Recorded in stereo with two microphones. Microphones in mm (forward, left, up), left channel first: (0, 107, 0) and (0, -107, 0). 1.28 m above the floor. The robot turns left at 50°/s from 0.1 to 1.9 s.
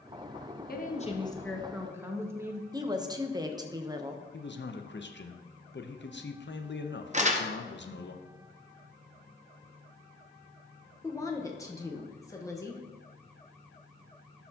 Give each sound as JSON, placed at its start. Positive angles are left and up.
{"t": 0.7, "sound": "a woman speaking", "azimuth_deg": 50, "distance_m": 1.0}
{"t": 2.7, "sound": "a woman speaking", "side_deg": -20, "distance_m": 0.7}
{"t": 4.3, "sound": "a man speaking", "side_deg": 60, "distance_m": 0.7}
{"t": 7.1, "sound": "crumpling", "side_deg": -35, "distance_m": 0.8}
{"t": 11.0, "sound": "a woman speaking", "side_deg": 15, "distance_m": 1.0}